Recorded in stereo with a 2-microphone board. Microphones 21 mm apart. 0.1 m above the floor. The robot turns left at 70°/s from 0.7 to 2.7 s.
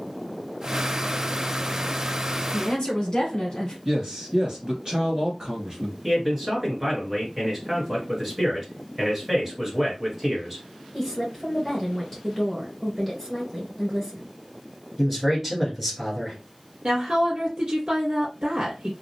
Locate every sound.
2.5 s a woman speaking: 35° left (ahead or behind), 1.5 m; by 3.8 s 40° left (ahead or behind), 1.5 m
3.9 s a man speaking: 40° right (ahead or behind), 1.6 m
6.0 s a man speaking: 15° right (ahead or behind), 1.4 m
10.9 s a woman speaking: centre (ahead or behind), 1.4 m
15.0 s a man speaking: 10° right (ahead or behind), 1.4 m
16.8 s a woman speaking: 40° right (ahead or behind), 1.8 m